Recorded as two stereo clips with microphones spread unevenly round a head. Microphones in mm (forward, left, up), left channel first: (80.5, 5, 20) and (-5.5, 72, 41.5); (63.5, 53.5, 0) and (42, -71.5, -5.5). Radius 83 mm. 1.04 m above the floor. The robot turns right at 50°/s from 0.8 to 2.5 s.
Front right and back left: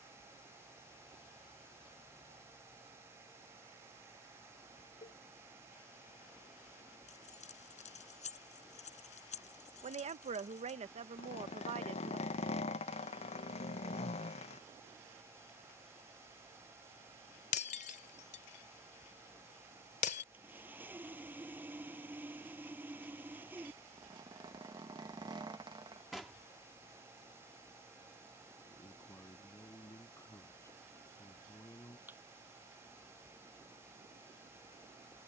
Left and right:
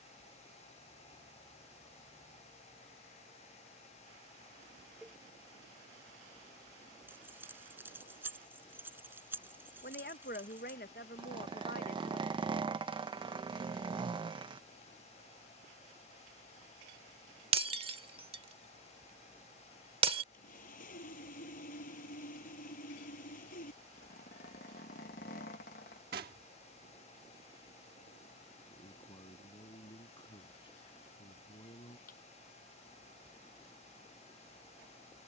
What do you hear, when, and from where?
5.0 s a cowbell: 15° right
7.1 s keys jangling: 25° right
9.8 s a woman speaking: 115° left
11.2 s a zipper: 50° right
17.5 s breaking glass: 65° right
20.3 s sawing: 70° left
24.0 s a zipper: 90° left
26.1 s knocking: 130° right
28.7 s a man speaking: 30° left
32.1 s a thud: 75° left